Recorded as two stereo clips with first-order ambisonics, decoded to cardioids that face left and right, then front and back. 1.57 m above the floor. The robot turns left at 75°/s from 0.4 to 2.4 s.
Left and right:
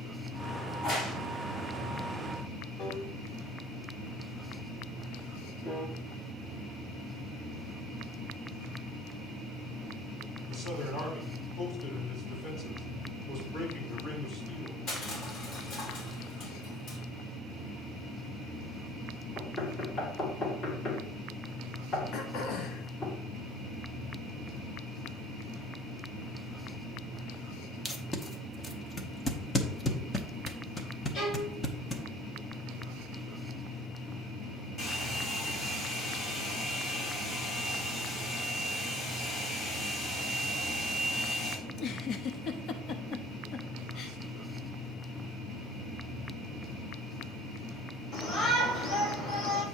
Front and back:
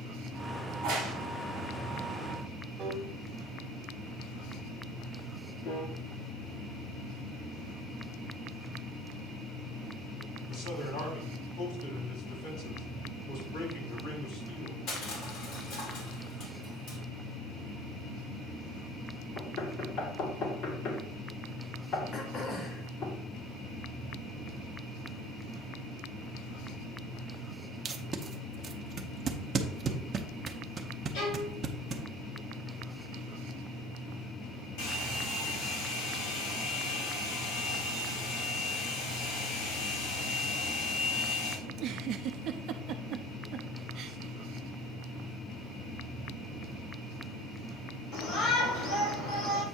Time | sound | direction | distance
0.7 | a crack | straight behind | 3.5 m
2.8 | a piano | 120° left | 1.9 m
5.7 | a piano | 20° left | 3.5 m
10.5 | a man speaking | 35° left | 4 m
14.9 | crushing | 45° left | 2.0 m
19.4 | knocking | 40° left | 1.4 m
22.1 | throat clearing | 65° left | 1.1 m
27.9 | tape being pulled | 150° left | 0.7 m
31.1 | a violin | 35° left | 3 m
34.8 | a hair dryer | 30° left | 3 m
41.7 | a giggle | 140° left | 0.6 m
48.1 | a shout | 35° left | 3.5 m